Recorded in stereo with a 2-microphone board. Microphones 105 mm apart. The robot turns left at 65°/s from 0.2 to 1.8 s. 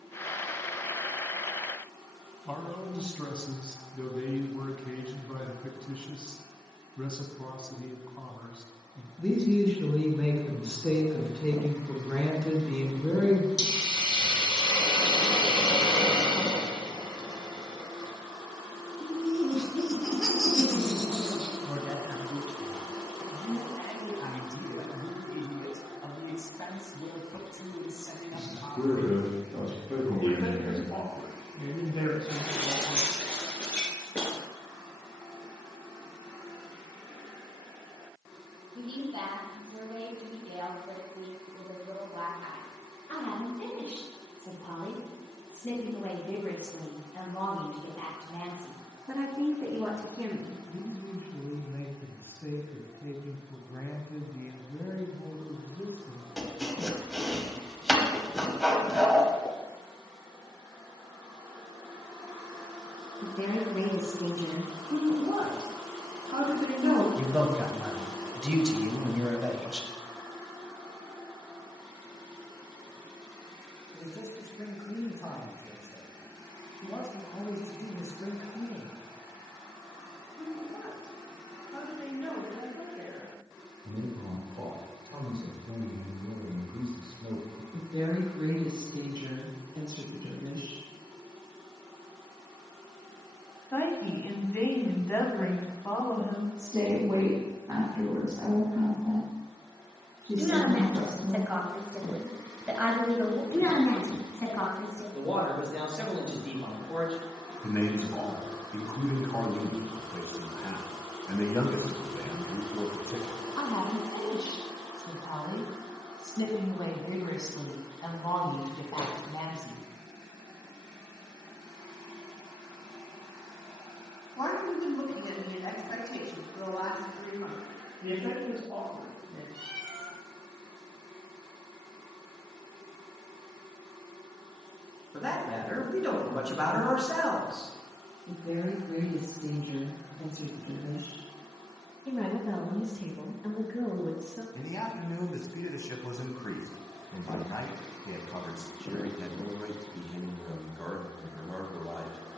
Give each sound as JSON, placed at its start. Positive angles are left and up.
{"t": 2.5, "sound": "a man speaking", "side_deg": 10, "distance_m": 1.4}
{"t": 9.2, "sound": "a man speaking", "side_deg": 5, "distance_m": 2.5}
{"t": 13.6, "sound": "a hiss", "side_deg": 50, "distance_m": 1.4}
{"t": 19.0, "sound": "laughter", "side_deg": 10, "distance_m": 3.0}
{"t": 21.6, "sound": "a man speaking", "side_deg": -15, "distance_m": 1.3}
{"t": 23.2, "sound": "a man speaking", "side_deg": 35, "distance_m": 1.6}
{"t": 28.3, "sound": "a man speaking", "side_deg": 0, "distance_m": 3.5}
{"t": 30.2, "sound": "a man speaking", "side_deg": 60, "distance_m": 1.9}
{"t": 32.3, "sound": "dishes clattering", "side_deg": 15, "distance_m": 3.0}
{"t": 38.8, "sound": "a woman speaking", "side_deg": -65, "distance_m": 2.5}
{"t": 43.1, "sound": "a woman speaking", "side_deg": 20, "distance_m": 4.0}
{"t": 49.1, "sound": "a woman speaking", "side_deg": -30, "distance_m": 2.0}
{"t": 50.7, "sound": "a man speaking", "side_deg": 25, "distance_m": 1.4}
{"t": 56.4, "sound": "chopping", "side_deg": 0, "distance_m": 1.3}
{"t": 59.5, "sound": "a pop", "side_deg": 50, "distance_m": 0.8}
{"t": 63.2, "sound": "a woman speaking", "side_deg": 30, "distance_m": 2.5}
{"t": 64.9, "sound": "a woman speaking", "side_deg": -55, "distance_m": 2.5}
{"t": 67.2, "sound": "a man speaking", "side_deg": -5, "distance_m": 1.2}
{"t": 73.9, "sound": "a man speaking", "side_deg": 35, "distance_m": 2.0}
{"t": 80.4, "sound": "a woman speaking", "side_deg": 10, "distance_m": 2.5}
{"t": 83.8, "sound": "a man speaking", "side_deg": -65, "distance_m": 3.5}
{"t": 87.7, "sound": "a woman speaking", "side_deg": -50, "distance_m": 4.0}
{"t": 93.7, "sound": "a woman speaking", "side_deg": 20, "distance_m": 1.6}
{"t": 96.6, "sound": "a woman speaking", "side_deg": -35, "distance_m": 2.5}
{"t": 100.4, "sound": "a woman speaking", "side_deg": -15, "distance_m": 1.3}
{"t": 103.5, "sound": "a woman speaking", "side_deg": 30, "distance_m": 2.0}
{"t": 105.1, "sound": "a man speaking", "side_deg": -10, "distance_m": 3.5}
{"t": 107.6, "sound": "a man speaking", "side_deg": 25, "distance_m": 1.3}
{"t": 113.6, "sound": "a woman speaking", "side_deg": 45, "distance_m": 1.8}
{"t": 119.0, "sound": "a microwave", "side_deg": -65, "distance_m": 2.0}
{"t": 124.4, "sound": "a woman speaking", "side_deg": 45, "distance_m": 1.9}
{"t": 128.0, "sound": "a man speaking", "side_deg": -25, "distance_m": 3.0}
{"t": 129.5, "sound": "a cat meowing", "side_deg": -60, "distance_m": 3.5}
{"t": 135.1, "sound": "a man speaking", "side_deg": 0, "distance_m": 3.0}
{"t": 138.3, "sound": "a woman speaking", "side_deg": 35, "distance_m": 3.0}
{"t": 142.1, "sound": "a woman speaking", "side_deg": 10, "distance_m": 1.7}
{"t": 144.5, "sound": "a man speaking", "side_deg": 35, "distance_m": 1.1}
{"t": 148.8, "sound": "a man speaking", "side_deg": 5, "distance_m": 1.3}